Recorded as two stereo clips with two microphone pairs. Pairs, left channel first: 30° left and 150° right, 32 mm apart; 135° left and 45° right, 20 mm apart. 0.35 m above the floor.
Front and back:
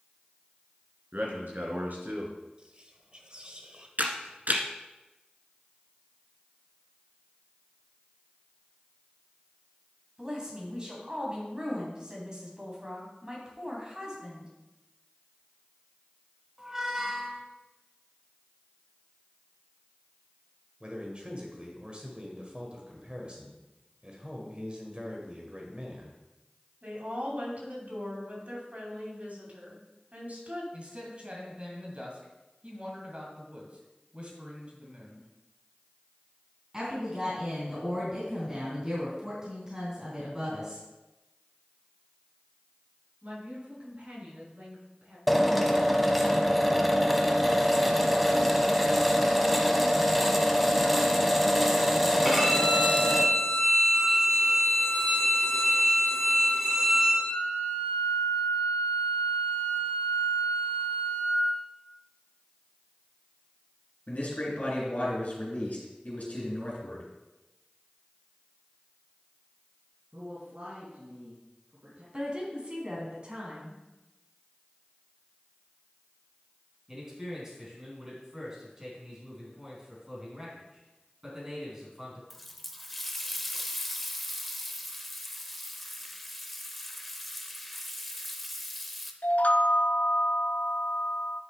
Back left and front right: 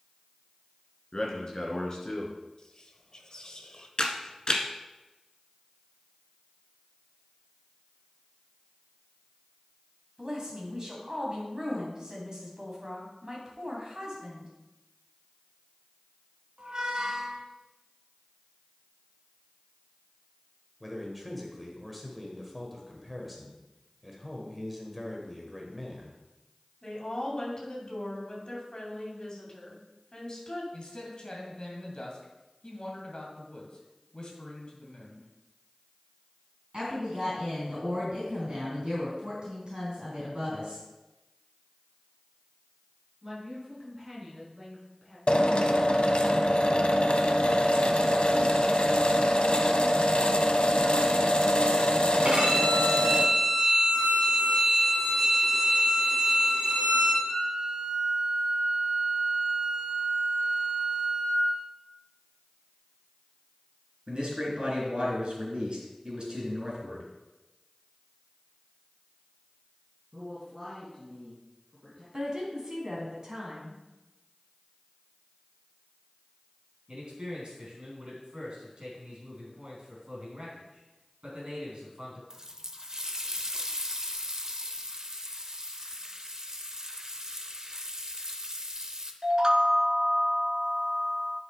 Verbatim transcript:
Gretchen's got oars too. Bless me, we shall all be ruined, said Missus Bullfrog. My poor husband. Whether intrinsically or simply in default of comparison, at home he is invariably a great man. They all went to the door with their friendly visitor, and stood. Instead of chatting with them in the dusk, he wandered about the woods, whispering to the moon. After we got in, the ore did come down, and there were fourteen tons of it above us. My beautiful companion at length When this great body of water was released, it was to the northward. Who will fly to me for protection? But I didn't see that at the time. Inexperienced fishermen would at first have taken these moving points for floating wreckage, but the natives of Fonta...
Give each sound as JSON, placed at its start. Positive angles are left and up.
{"t": 1.1, "sound": "a man speaking", "azimuth_deg": -170, "distance_m": 3.5}
{"t": 2.6, "sound": "whispering", "azimuth_deg": 170, "distance_m": 1.1}
{"t": 4.0, "sound": "a camera shutter", "azimuth_deg": -175, "distance_m": 1.0}
{"t": 10.2, "sound": "a woman speaking", "azimuth_deg": -90, "distance_m": 3.0}
{"t": 16.6, "sound": "a squeak", "azimuth_deg": -75, "distance_m": 1.0}
{"t": 20.8, "sound": "a man speaking", "azimuth_deg": -130, "distance_m": 1.4}
{"t": 26.8, "sound": "a woman speaking", "azimuth_deg": -170, "distance_m": 2.5}
{"t": 30.7, "sound": "a man speaking", "azimuth_deg": 165, "distance_m": 2.5}
{"t": 36.7, "sound": "a woman speaking", "azimuth_deg": -80, "distance_m": 4.0}
{"t": 43.2, "sound": "a woman speaking", "azimuth_deg": -120, "distance_m": 4.0}
{"t": 45.3, "sound": "a drill", "azimuth_deg": 120, "distance_m": 0.8}
{"t": 52.2, "sound": "a violin", "azimuth_deg": -65, "distance_m": 2.0}
{"t": 57.3, "sound": "a flute", "azimuth_deg": -150, "distance_m": 3.0}
{"t": 64.1, "sound": "a man speaking", "azimuth_deg": -10, "distance_m": 3.5}
{"t": 70.1, "sound": "a man speaking", "azimuth_deg": -145, "distance_m": 3.0}
{"t": 72.1, "sound": "a woman speaking", "azimuth_deg": -100, "distance_m": 3.0}
{"t": 76.9, "sound": "a man speaking", "azimuth_deg": -80, "distance_m": 4.0}
{"t": 82.3, "sound": "a running tap", "azimuth_deg": -60, "distance_m": 0.7}
{"t": 89.2, "sound": "a chime", "azimuth_deg": 0, "distance_m": 0.6}